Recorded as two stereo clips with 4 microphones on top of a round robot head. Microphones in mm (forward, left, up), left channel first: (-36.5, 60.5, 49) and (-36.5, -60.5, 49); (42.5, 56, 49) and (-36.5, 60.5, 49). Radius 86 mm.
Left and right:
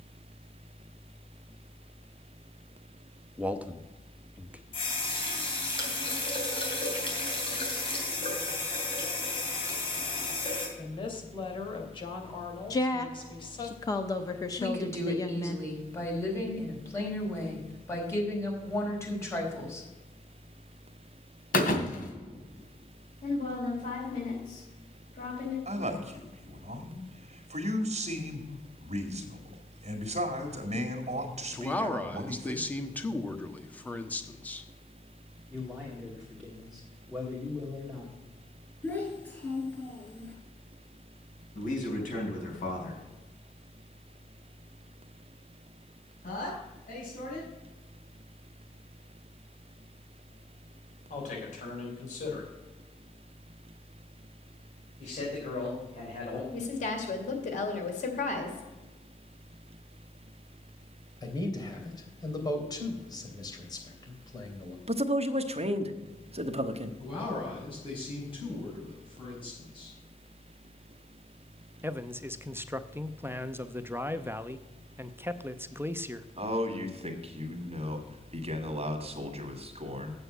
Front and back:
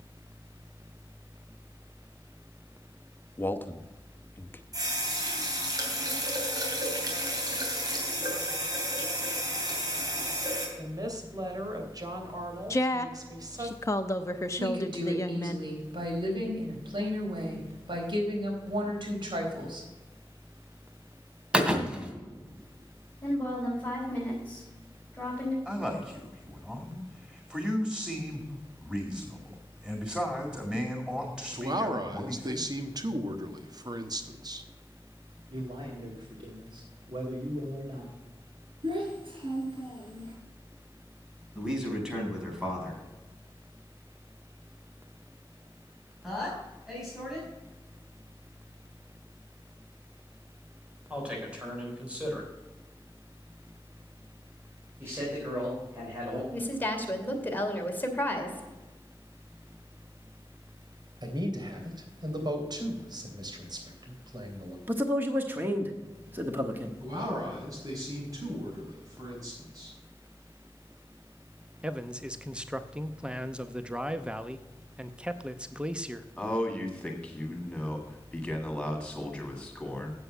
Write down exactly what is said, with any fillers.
Walton, Incorporated. And this letter of John Arnold. Jack, she called over her shoulder to the young man. By living in a plainer way, by giving up one or two trifles. And boil in five minutes. Drop in. I like you, he went on. For you seem reasonable. And besides, a man ought to sweep. To our eyes, they seem too orderly. For instance, you lie under the forgiveness, whether you will or not. Louisa returned with her father. Huh? Any sorted? I'll take a turn and consider it. You said the girl had had old. Missus Dashwood looked at Eleanor with surprise. I mean to have it, and the boat too, said Mister Inspector, playing the look. But suppose you was trained, said the publican. To our eyes, they seem too orderly, for instance. Evans is constructing plans of the Dry Valley and Ketlitz Glacier. Oh, you think you know, began the loud soldier with scorn.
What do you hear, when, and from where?
3.4 s a man speaking: 25° right, 0.8 m
4.7 s a running tap: 135° left, 3 m
10.8 s a woman speaking: 140° left, 2.5 m
12.7 s a woman speaking: 40° left, 0.6 m
14.6 s a woman speaking: 160° left, 4.5 m
21.5 s a thud: 100° left, 1.9 m
23.2 s a woman speaking: 70° left, 4.5 m
25.6 s a man speaking: 105° right, 2 m
31.5 s a man speaking: 165° left, 1.3 m
35.5 s a man speaking: 175° right, 2 m
38.8 s a child speaking: 165° left, 6 m
41.5 s a man speaking: 95° left, 4.5 m
46.2 s a woman speaking: 90° left, 4.5 m
51.1 s a man speaking: 100° left, 4 m
55.0 s a man speaking: 115° left, 3.5 m
56.5 s a woman speaking: 65° left, 2.5 m
61.2 s a man speaking: 145° left, 3 m
64.9 s a man speaking: 115° right, 1.0 m
67.0 s a man speaking: 135° left, 5 m
71.8 s a man speaking: 125° right, 0.6 m
76.4 s a man speaking: 80° right, 1.7 m